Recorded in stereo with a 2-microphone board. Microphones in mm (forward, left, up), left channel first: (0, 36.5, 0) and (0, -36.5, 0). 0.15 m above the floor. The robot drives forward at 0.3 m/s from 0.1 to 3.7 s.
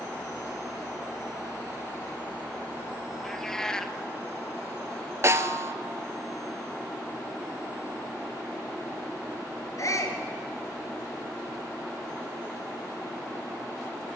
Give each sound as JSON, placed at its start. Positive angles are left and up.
{"t": 3.2, "sound": "a cat meowing", "side_deg": 5, "distance_m": 0.7}
{"t": 5.2, "sound": "a snare drum", "side_deg": -40, "distance_m": 0.6}
{"t": 9.8, "sound": "a shout", "side_deg": 50, "distance_m": 2.5}